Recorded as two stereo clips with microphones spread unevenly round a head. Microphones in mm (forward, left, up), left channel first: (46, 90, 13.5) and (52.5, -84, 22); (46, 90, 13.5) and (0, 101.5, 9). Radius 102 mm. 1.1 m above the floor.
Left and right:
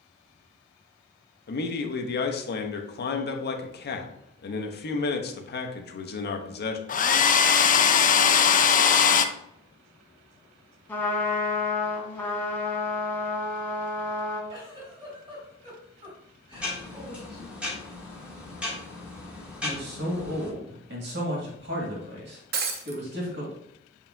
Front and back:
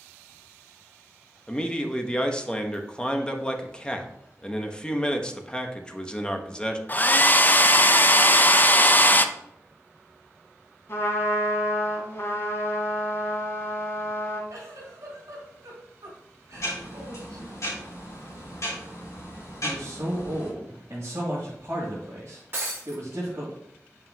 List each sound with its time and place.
1.5 s a man speaking: 60° left, 1.3 m
6.9 s a hair dryer: 45° left, 0.7 m
10.9 s a trumpet: 10° left, 2.5 m
14.5 s a giggle: 160° right, 2 m
16.5 s ticking: 5° right, 3 m
19.6 s a man speaking: 130° right, 2.0 m
22.5 s breaking glass: 125° right, 0.7 m